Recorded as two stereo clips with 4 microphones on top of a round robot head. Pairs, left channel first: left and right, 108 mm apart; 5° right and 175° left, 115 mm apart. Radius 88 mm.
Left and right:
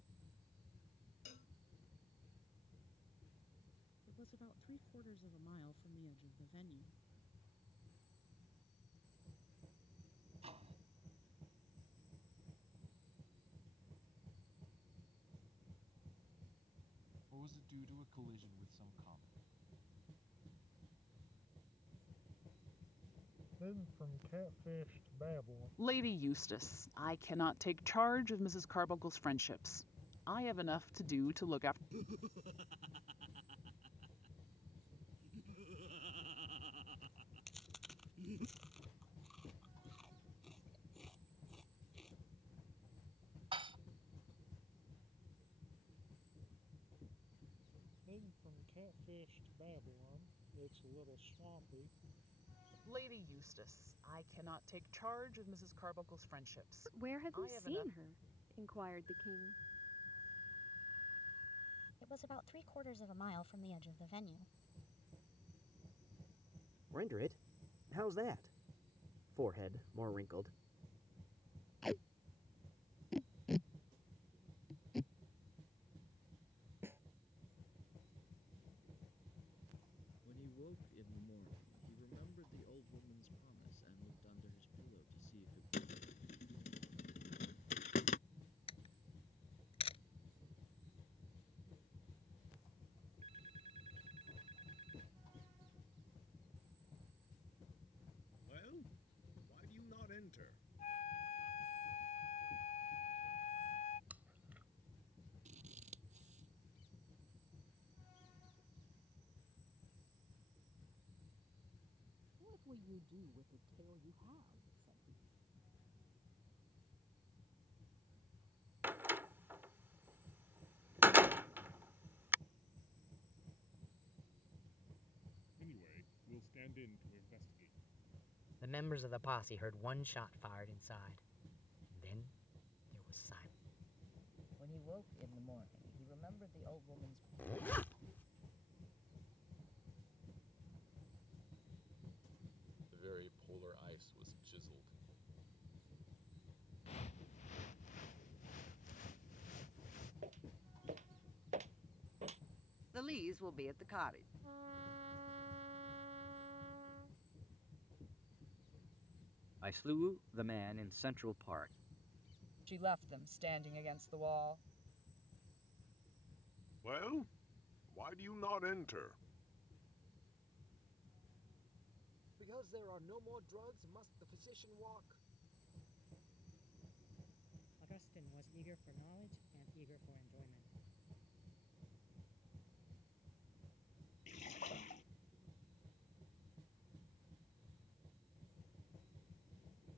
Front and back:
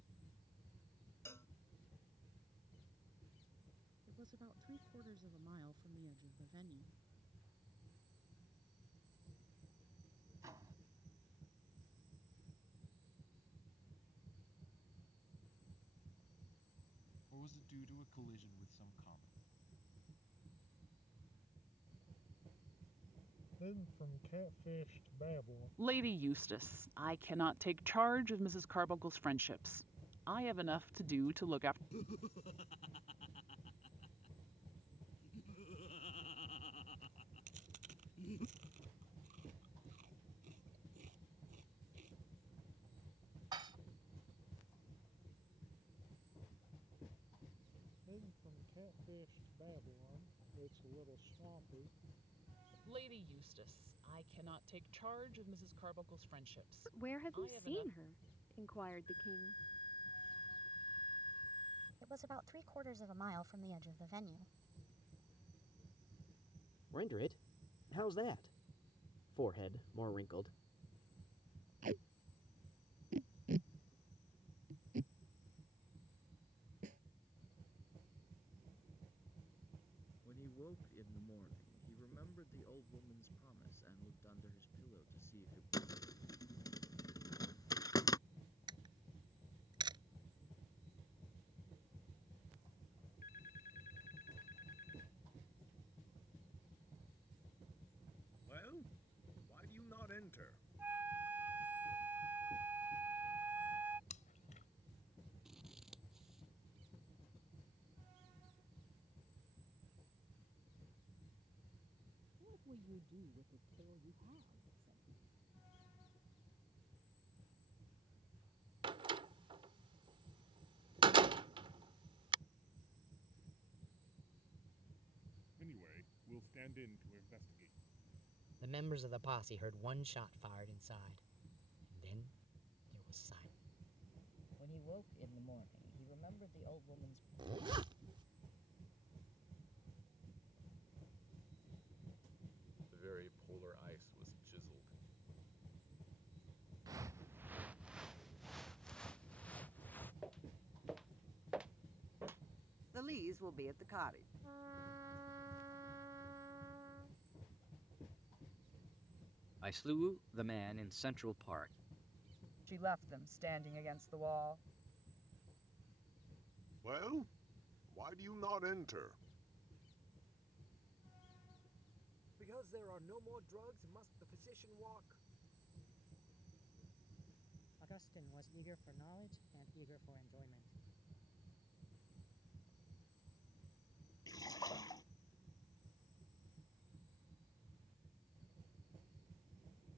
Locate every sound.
1.2 s a cowbell: 60° left
4.1 s a woman speaking: 125° left
10.4 s a microwave: 115° right
17.3 s a man speaking: 40° right
23.6 s a man speaking: 15° right
25.8 s a woman speaking: 125° left
31.9 s laughter: 50° right
37.5 s chewing: 175° left
43.5 s dishes clattering: 130° right
48.1 s a man speaking: 120° right
52.9 s a woman speaking: 150° right
56.9 s a woman speaking: 55° right
59.1 s a flute: 35° left
62.0 s a woman speaking: 115° left
66.9 s a man speaking: 35° right
71.8 s tape being pulled: straight behind
76.8 s a snare drum: 160° right
80.2 s a man speaking: 60° left
85.7 s a thud: 50° left
88.7 s a camera shutter: 125° left
93.2 s a phone ringing: 40° right
98.5 s a man speaking: 65° left
100.8 s a flute: 100° left
104.1 s chewing: 10° right
105.5 s scissors: 100° right
112.4 s a woman speaking: 135° right
118.8 s a door slam: 155° right
125.6 s a man speaking: 100° left
128.6 s a man speaking: 160° left
134.6 s a man speaking: 5° left
137.4 s a zipper: 155° left
142.9 s a man speaking: 120° right
146.9 s footsteps: 115° left; by 150.1 s 65° left
150.2 s footsteps: 90° right; by 152.4 s 110° right
152.9 s a woman speaking: 160° right
154.4 s a trumpet: 115° right
159.6 s a man speaking: 105° right
162.7 s a woman speaking: 115° right
166.8 s a man speaking: 145° left
172.4 s a man speaking: 120° right
177.8 s a man speaking: 50° left
184.3 s a splash: 50° left